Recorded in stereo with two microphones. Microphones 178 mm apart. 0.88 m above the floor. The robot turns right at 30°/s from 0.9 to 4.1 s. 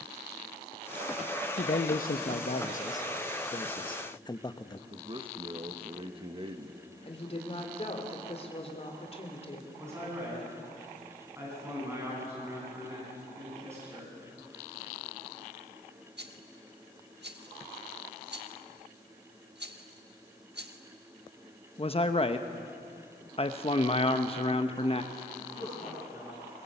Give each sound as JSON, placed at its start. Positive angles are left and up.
{"t": 1.6, "sound": "a man speaking", "azimuth_deg": 75, "distance_m": 0.8}
{"t": 4.9, "sound": "a man speaking", "side_deg": -30, "distance_m": 1.3}
{"t": 7.0, "sound": "a woman speaking", "side_deg": 35, "distance_m": 2.5}
{"t": 9.8, "sound": "a man speaking", "side_deg": -15, "distance_m": 9.5}
{"t": 16.2, "sound": "a rattle", "side_deg": -85, "distance_m": 1.3}
{"t": 21.8, "sound": "a man speaking", "side_deg": 35, "distance_m": 0.9}
{"t": 25.4, "sound": "a man speaking", "side_deg": 50, "distance_m": 8.0}